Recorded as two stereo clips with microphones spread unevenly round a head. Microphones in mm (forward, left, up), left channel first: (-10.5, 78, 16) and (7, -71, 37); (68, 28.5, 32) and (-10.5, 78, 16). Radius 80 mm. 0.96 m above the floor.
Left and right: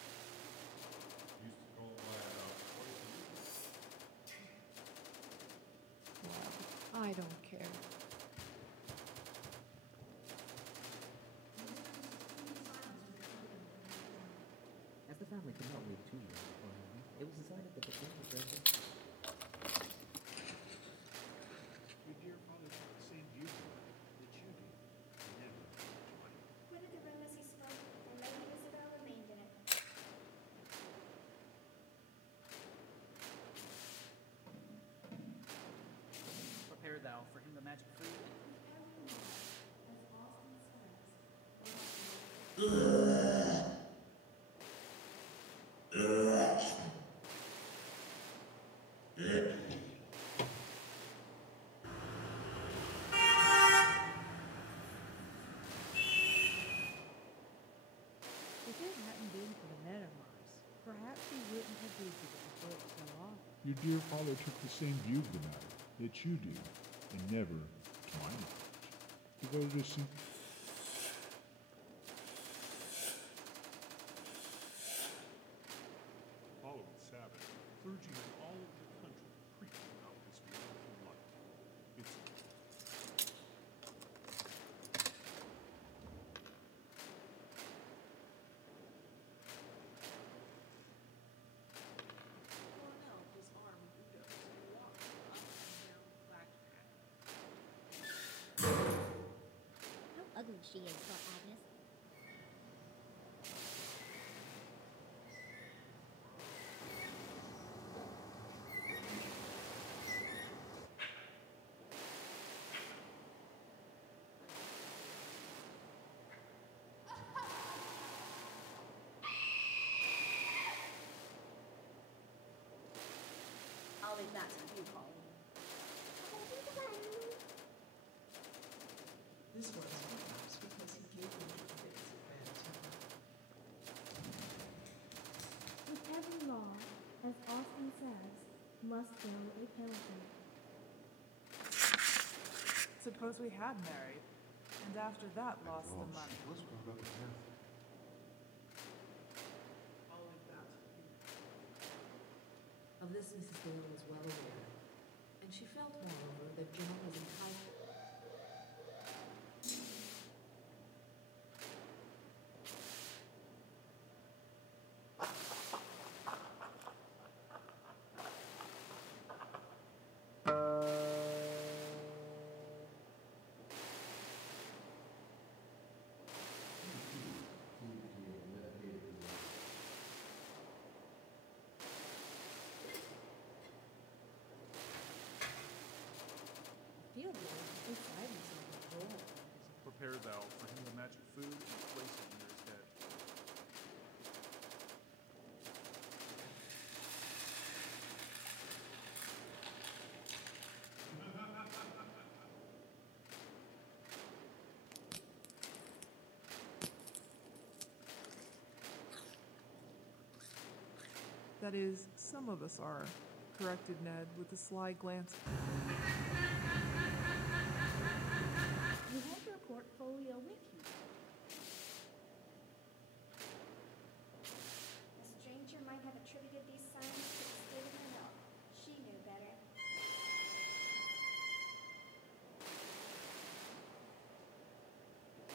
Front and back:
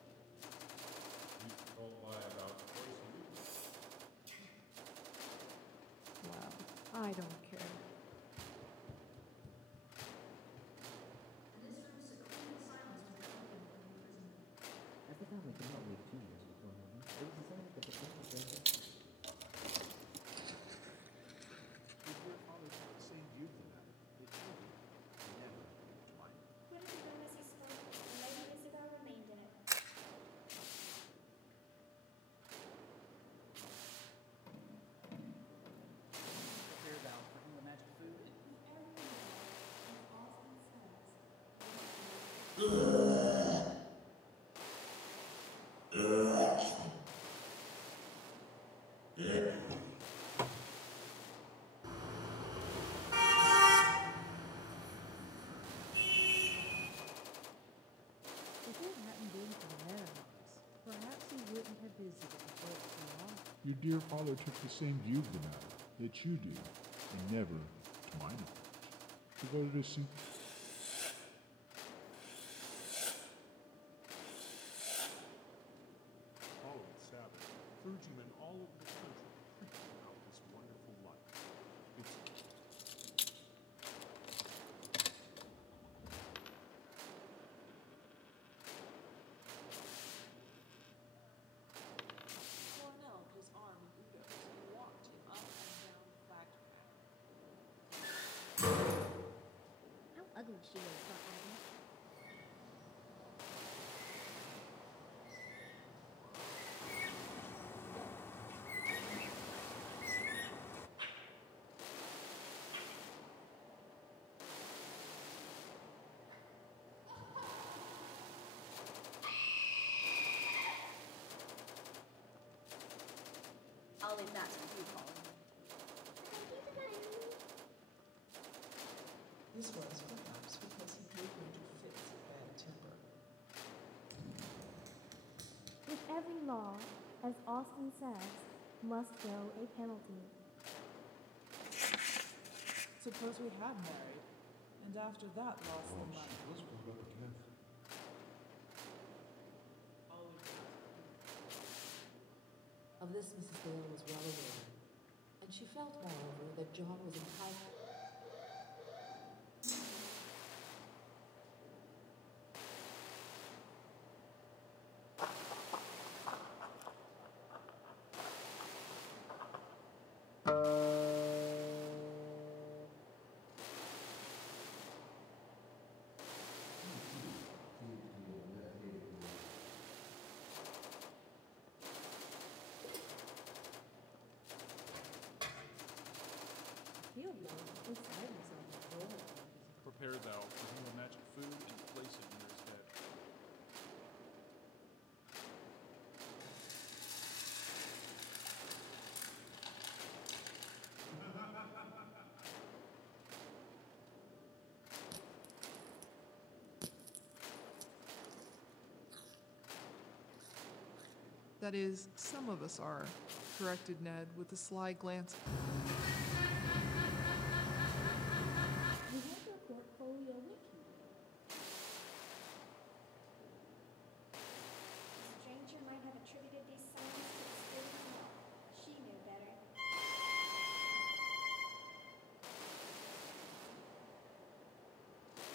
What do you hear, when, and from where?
1.4 s a man speaking: 95° left, 5.5 m
3.3 s breathing: 130° left, 5 m
6.2 s a woman speaking: 105° right, 1.1 m
8.1 s running footsteps: 175° left, 1.0 m; by 11.3 s 50° left, 4.5 m
11.5 s a woman speaking: 25° left, 10 m
15.1 s a man speaking: 155° right, 1.5 m
17.8 s keys jangling: straight behind, 0.8 m
20.3 s footsteps: 130° left, 1.2 m; by 21.9 s 20° right, 1.1 m
22.0 s a man speaking: 100° left, 2.5 m
26.5 s a woman speaking: 140° left, 3.5 m
29.7 s a camera shutter: 120° left, 0.7 m
34.5 s a rattle: 25° left, 4 m
36.7 s a man speaking: 160° right, 1.5 m
38.4 s a woman speaking: 135° left, 8.5 m
42.6 s a scream: 135° left, 8.5 m
49.5 s a drawer: 95° left, 0.7 m
51.8 s a car horn: 100° left, 4 m
58.7 s a woman speaking: 165° left, 0.5 m
63.6 s a man speaking: 140° left, 0.5 m
70.2 s writing: 50° left, 4 m
76.6 s a man speaking: 10° left, 1.3 m
82.3 s keys jangling: 10° right, 0.8 m
86.3 s a dropped coin: 20° left, 0.8 m
92.7 s a woman speaking: 115° left, 2.5 m
98.0 s a door slam: 90° left, 8 m
100.2 s a woman speaking: 135° right, 0.5 m
102.0 s a bird: 60° left, 9 m
106.8 s a bird: 25° left, 0.8 m
111.0 s a whoosh: 110° left, 4.5 m
117.1 s laughter: 175° right, 3 m
119.2 s a scream: 20° left, 4 m
124.0 s a woman speaking: 25° left, 2.5 m
126.2 s singing: 170° left, 0.8 m
129.5 s a woman speaking: 105° left, 4 m
134.1 s running footsteps: 80° left, 1.5 m; by 135.8 s 170° right, 1.0 m
135.9 s a woman speaking: 80° left, 1.1 m
141.6 s crumpling: 75° right, 0.6 m
143.0 s a woman speaking: 170° left, 1.3 m
145.6 s a man speaking: 160° left, 2.5 m
150.1 s a woman speaking: 130° left, 3 m
153.0 s a woman speaking: 110° left, 2.5 m
157.7 s an alarm: 50° left, 10 m
159.6 s a clunk: 90° left, 1.8 m
165.2 s running footsteps: 5° left, 1.6 m; by 169.7 s 10° left, 4 m
170.4 s a guitar: 10° left, 1.1 m
176.8 s a man speaking: 20° left, 8.5 m
182.8 s dishes clattering: 110° left, 3 m
187.0 s a woman speaking: 150° right, 1.8 m
189.8 s a man speaking: 10° right, 1.1 m
196.4 s dishes clattering: 15° left, 4.5 m
201.0 s laughter: 25° left, 9.5 m
204.9 s chewing: 175° left, 0.8 m
211.6 s a woman speaking: 90° left, 0.5 m
215.5 s a bird: straight ahead, 3.5 m
219.1 s a woman speaking: straight behind, 1.6 m
225.2 s a woman speaking: 145° left, 2.5 m
229.8 s a violin: 70° left, 5 m